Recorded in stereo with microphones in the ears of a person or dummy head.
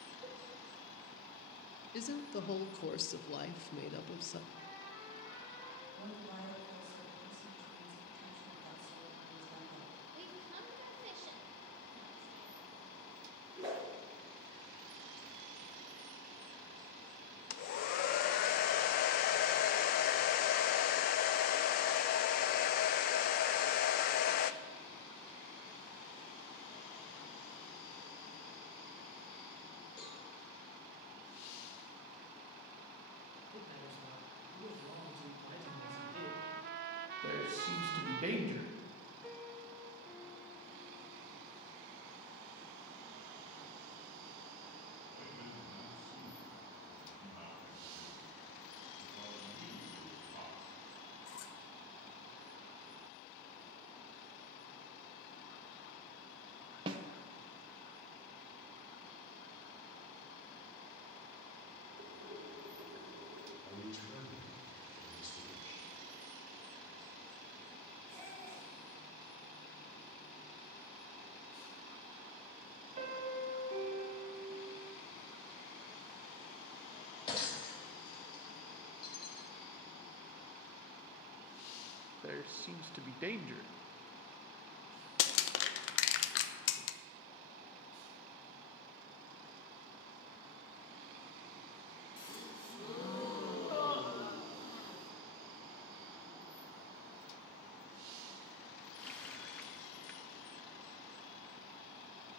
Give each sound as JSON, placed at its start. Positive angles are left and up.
{"t": 0.2, "sound": "a cowbell", "side_deg": -35, "distance_m": 2.0}
{"t": 1.9, "sound": "a woman speaking", "side_deg": 50, "distance_m": 0.7}
{"t": 4.5, "sound": "a trumpet", "side_deg": -30, "distance_m": 6.5}
{"t": 5.9, "sound": "a woman speaking", "side_deg": -60, "distance_m": 7.0}
{"t": 10.1, "sound": "a woman speaking", "side_deg": -40, "distance_m": 1.7}
{"t": 13.6, "sound": "a whoosh", "side_deg": -25, "distance_m": 5.0}
{"t": 17.5, "sound": "a hair dryer", "side_deg": 55, "distance_m": 0.5}
{"t": 30.0, "sound": "a cowbell", "side_deg": 25, "distance_m": 4.5}
{"t": 33.5, "sound": "a man speaking", "side_deg": -40, "distance_m": 2.0}
{"t": 35.6, "sound": "a trumpet", "side_deg": -55, "distance_m": 0.6}
{"t": 37.2, "sound": "a man speaking", "side_deg": -40, "distance_m": 2.0}
{"t": 39.2, "sound": "a piano", "side_deg": 10, "distance_m": 1.3}
{"t": 45.1, "sound": "a man speaking", "side_deg": -70, "distance_m": 5.0}
{"t": 51.2, "sound": "a squeak", "side_deg": 75, "distance_m": 1.0}
{"t": 56.9, "sound": "a snare drum", "side_deg": -30, "distance_m": 1.0}
{"t": 62.0, "sound": "boiling", "side_deg": -60, "distance_m": 7.0}
{"t": 63.6, "sound": "a man speaking", "side_deg": 25, "distance_m": 5.5}
{"t": 68.1, "sound": "a squeak", "side_deg": -45, "distance_m": 4.0}
{"t": 73.0, "sound": "a piano", "side_deg": -40, "distance_m": 1.5}
{"t": 77.3, "sound": "breaking glass", "side_deg": 30, "distance_m": 1.9}
{"t": 82.2, "sound": "a man speaking", "side_deg": -10, "distance_m": 0.5}
{"t": 85.2, "sound": "crushing", "side_deg": 70, "distance_m": 0.9}
{"t": 92.2, "sound": "a gasp", "side_deg": 25, "distance_m": 1.2}
{"t": 99.0, "sound": "a running tap", "side_deg": 10, "distance_m": 1.0}